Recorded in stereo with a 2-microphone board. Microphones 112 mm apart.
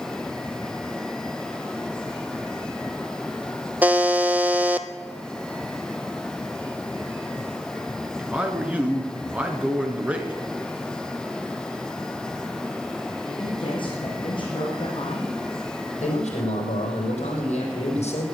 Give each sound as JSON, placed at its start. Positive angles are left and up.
{"t": 3.8, "sound": "a buzzer", "side_deg": -15, "distance_m": 0.7}
{"t": 8.2, "sound": "a man speaking", "side_deg": -10, "distance_m": 1.9}
{"t": 13.3, "sound": "a woman speaking", "side_deg": 45, "distance_m": 5.0}
{"t": 16.0, "sound": "a man speaking", "side_deg": 75, "distance_m": 4.5}